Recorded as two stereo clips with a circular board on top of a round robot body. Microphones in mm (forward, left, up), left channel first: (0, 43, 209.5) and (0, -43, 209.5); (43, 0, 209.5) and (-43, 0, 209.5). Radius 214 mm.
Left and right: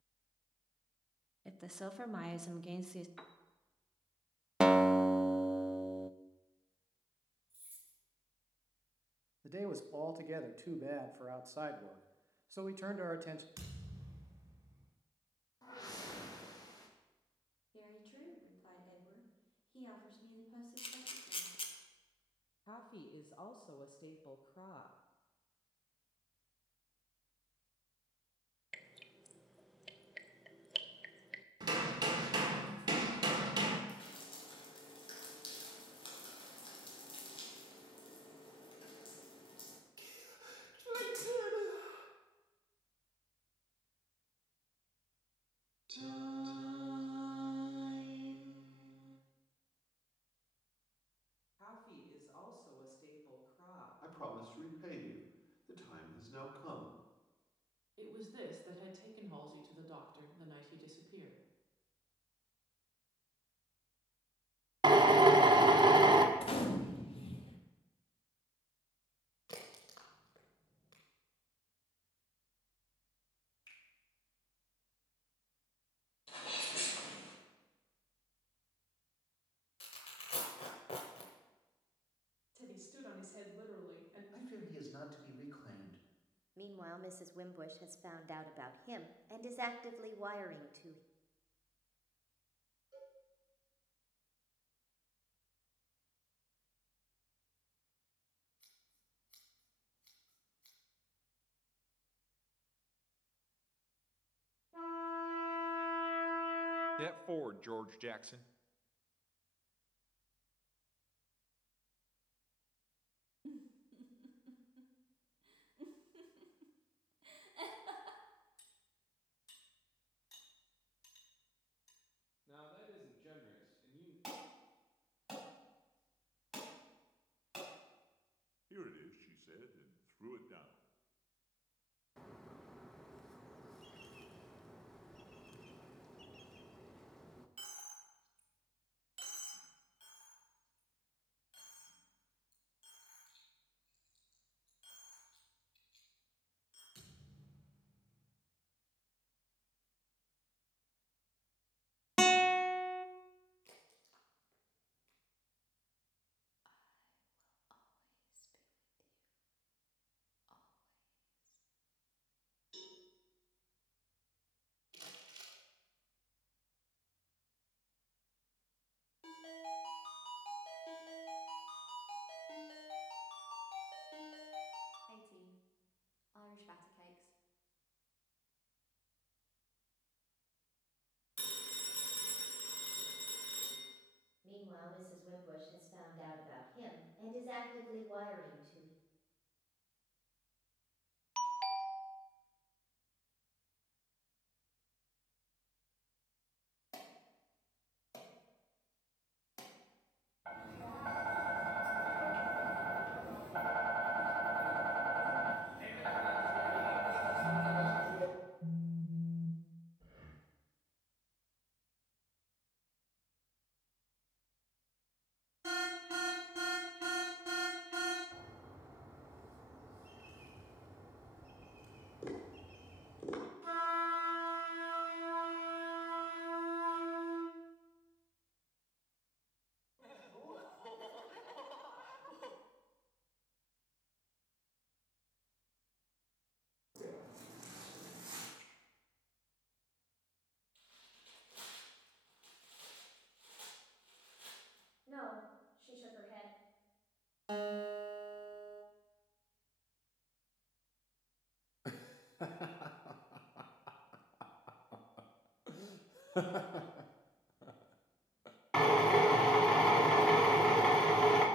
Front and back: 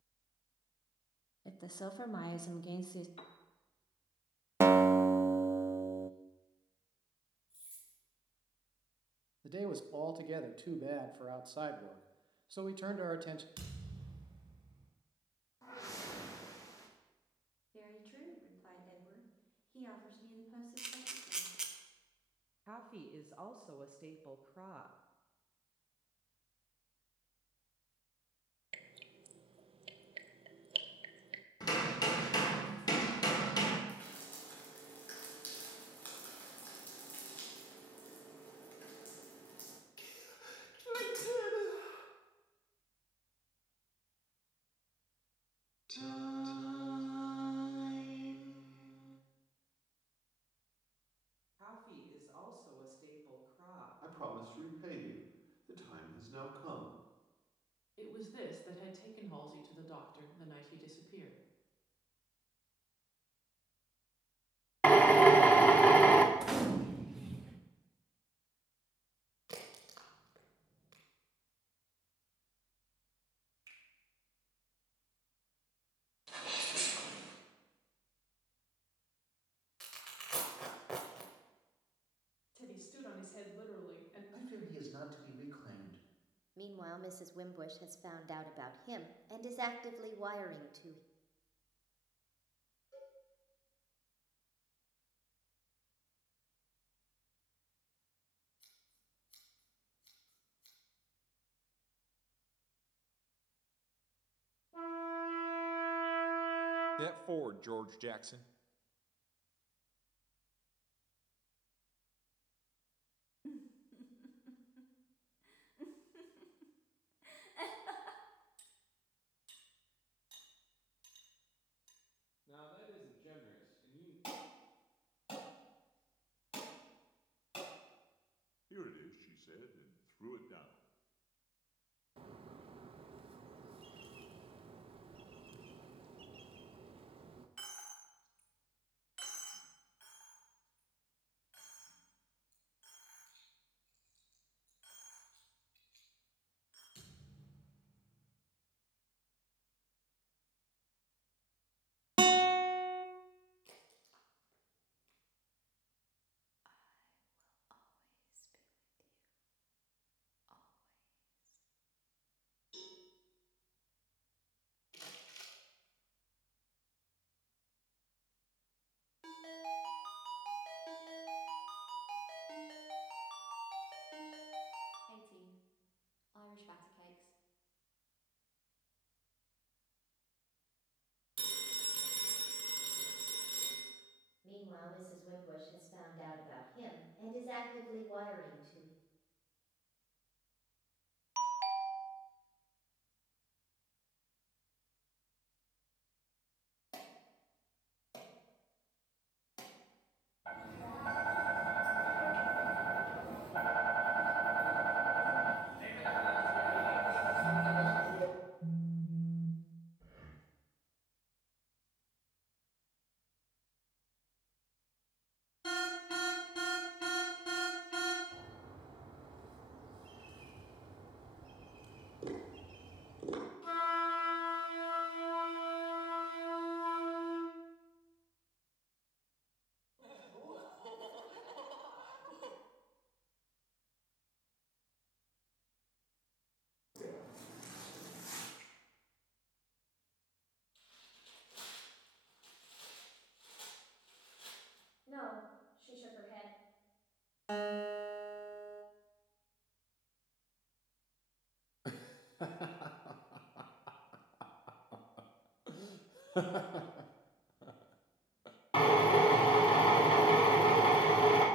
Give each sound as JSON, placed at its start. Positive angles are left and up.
{"t": 1.4, "sound": "a woman speaking", "azimuth_deg": -5, "distance_m": 1.2}
{"t": 3.2, "sound": "a piano", "azimuth_deg": 0, "distance_m": 0.7}
{"t": 4.6, "sound": "a guitar", "azimuth_deg": -165, "distance_m": 0.9}
{"t": 7.5, "sound": "keys jangling", "azimuth_deg": -20, "distance_m": 6.5}
{"t": 9.4, "sound": "a man speaking", "azimuth_deg": -150, "distance_m": 0.9}
{"t": 13.6, "sound": "a thud", "azimuth_deg": -150, "distance_m": 1.2}
{"t": 15.6, "sound": "a whoosh", "azimuth_deg": 50, "distance_m": 2.0}
{"t": 17.7, "sound": "a woman speaking", "azimuth_deg": 75, "distance_m": 3.5}
{"t": 20.8, "sound": "a camera shutter", "azimuth_deg": 100, "distance_m": 1.6}
{"t": 22.7, "sound": "a woman speaking", "azimuth_deg": 105, "distance_m": 1.0}
{"t": 28.7, "sound": "dripping", "azimuth_deg": 180, "distance_m": 0.6}
{"t": 31.6, "sound": "hammering", "azimuth_deg": -45, "distance_m": 1.5}
{"t": 33.9, "sound": "dripping", "azimuth_deg": 70, "distance_m": 2.5}
{"t": 40.0, "sound": "a sneeze", "azimuth_deg": -45, "distance_m": 4.0}
{"t": 45.9, "sound": "singing", "azimuth_deg": -80, "distance_m": 1.9}
{"t": 51.6, "sound": "a woman speaking", "azimuth_deg": 135, "distance_m": 3.5}
{"t": 54.0, "sound": "a man speaking", "azimuth_deg": 135, "distance_m": 3.5}
{"t": 58.0, "sound": "a woman speaking", "azimuth_deg": -45, "distance_m": 2.5}
{"t": 64.8, "sound": "a drill", "azimuth_deg": -70, "distance_m": 1.7}
{"t": 66.3, "sound": "a gunshot", "azimuth_deg": 95, "distance_m": 1.1}
{"t": 69.5, "sound": "a crack", "azimuth_deg": 130, "distance_m": 0.7}
{"t": 73.7, "sound": "a finger snap", "azimuth_deg": 130, "distance_m": 3.0}
{"t": 76.3, "sound": "a sneeze", "azimuth_deg": 95, "distance_m": 4.5}
{"t": 79.8, "sound": "tearing paper", "azimuth_deg": 85, "distance_m": 1.2}
{"t": 82.5, "sound": "a woman speaking", "azimuth_deg": -35, "distance_m": 4.5}
{"t": 84.3, "sound": "a man speaking", "azimuth_deg": 135, "distance_m": 4.0}
{"t": 86.6, "sound": "a woman speaking", "azimuth_deg": -145, "distance_m": 1.2}
{"t": 92.9, "sound": "a cowbell", "azimuth_deg": -45, "distance_m": 6.5}
{"t": 98.6, "sound": "scissors", "azimuth_deg": 15, "distance_m": 2.5}
{"t": 104.7, "sound": "a trumpet", "azimuth_deg": -15, "distance_m": 7.0}
{"t": 107.0, "sound": "a man speaking", "azimuth_deg": -165, "distance_m": 0.6}
{"t": 113.5, "sound": "a giggle", "azimuth_deg": -70, "distance_m": 0.7}
{"t": 118.6, "sound": "cutlery clinking", "azimuth_deg": 140, "distance_m": 4.0}
{"t": 122.5, "sound": "a man speaking", "azimuth_deg": 0, "distance_m": 2.5}
{"t": 124.2, "sound": "an alarm", "azimuth_deg": 0, "distance_m": 5.5}
{"t": 128.7, "sound": "a man speaking", "azimuth_deg": -35, "distance_m": 1.3}
{"t": 132.2, "sound": "a bird", "azimuth_deg": 175, "distance_m": 0.7}
{"t": 137.6, "sound": "a dropped coin", "azimuth_deg": -80, "distance_m": 0.9}
{"t": 140.0, "sound": "a dropped coin", "azimuth_deg": 70, "distance_m": 1.1}
{"t": 146.9, "sound": "a thud", "azimuth_deg": 0, "distance_m": 5.0}
{"t": 152.2, "sound": "a guitar", "azimuth_deg": 175, "distance_m": 1.0}
{"t": 153.7, "sound": "a crack", "azimuth_deg": 25, "distance_m": 3.5}
{"t": 156.7, "sound": "whispering", "azimuth_deg": 115, "distance_m": 1.9}
{"t": 162.7, "sound": "a cowbell", "azimuth_deg": 0, "distance_m": 6.5}
{"t": 164.9, "sound": "crumpling", "azimuth_deg": -45, "distance_m": 3.0}
{"t": 169.2, "sound": "a ringtone", "azimuth_deg": 90, "distance_m": 2.0}
{"t": 175.1, "sound": "a woman speaking", "azimuth_deg": 30, "distance_m": 1.9}
{"t": 181.4, "sound": "a phone ringing", "azimuth_deg": 155, "distance_m": 3.5}
{"t": 184.4, "sound": "a woman speaking", "azimuth_deg": -10, "distance_m": 4.5}
{"t": 191.4, "sound": "a doorbell", "azimuth_deg": 155, "distance_m": 1.2}
{"t": 196.9, "sound": "an alarm", "azimuth_deg": 40, "distance_m": 2.5}
{"t": 200.4, "sound": "tapping", "azimuth_deg": -15, "distance_m": 6.0}
{"t": 207.4, "sound": "a phone buzzing", "azimuth_deg": -100, "distance_m": 0.7}
{"t": 210.0, "sound": "breathing", "azimuth_deg": -125, "distance_m": 0.7}
{"t": 215.6, "sound": "an alarm", "azimuth_deg": -30, "distance_m": 4.0}
{"t": 218.3, "sound": "a bird", "azimuth_deg": -160, "distance_m": 1.1}
{"t": 222.2, "sound": "tapping", "azimuth_deg": 160, "distance_m": 2.0}
{"t": 223.6, "sound": "a flute", "azimuth_deg": -25, "distance_m": 1.3}
{"t": 230.0, "sound": "laughter", "azimuth_deg": 165, "distance_m": 2.0}
{"t": 236.9, "sound": "footsteps", "azimuth_deg": -25, "distance_m": 3.0}
{"t": 238.6, "sound": "a finger snap", "azimuth_deg": 90, "distance_m": 5.0}
{"t": 240.8, "sound": "tearing paper", "azimuth_deg": -15, "distance_m": 5.5}
{"t": 245.1, "sound": "a woman speaking", "azimuth_deg": 5, "distance_m": 5.5}
{"t": 247.5, "sound": "a guitar", "azimuth_deg": -60, "distance_m": 2.0}
{"t": 251.8, "sound": "laughter", "azimuth_deg": 40, "distance_m": 0.8}
{"t": 258.7, "sound": "a drill", "azimuth_deg": 10, "distance_m": 2.5}